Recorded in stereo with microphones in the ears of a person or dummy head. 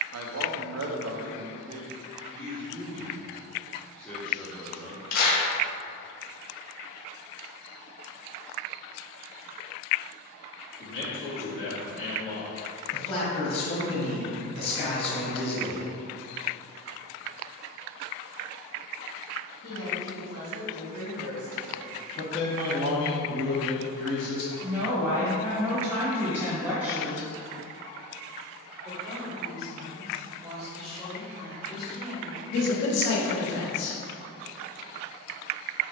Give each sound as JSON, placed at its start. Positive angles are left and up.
{"t": 0.1, "sound": "a man speaking", "side_deg": -85, "distance_m": 0.5}
{"t": 2.3, "sound": "a man speaking", "side_deg": 5, "distance_m": 0.8}
{"t": 5.1, "sound": "a clap", "side_deg": 55, "distance_m": 0.8}
{"t": 10.8, "sound": "a man speaking", "side_deg": 75, "distance_m": 1.5}
{"t": 12.9, "sound": "a man speaking", "side_deg": 35, "distance_m": 1.4}
{"t": 19.6, "sound": "a woman speaking", "side_deg": 65, "distance_m": 1.5}
{"t": 22.2, "sound": "a man speaking", "side_deg": 65, "distance_m": 1.5}
{"t": 24.6, "sound": "a woman speaking", "side_deg": -10, "distance_m": 1.3}
{"t": 28.8, "sound": "a woman speaking", "side_deg": 0, "distance_m": 1.0}
{"t": 32.5, "sound": "a man speaking", "side_deg": 75, "distance_m": 1.3}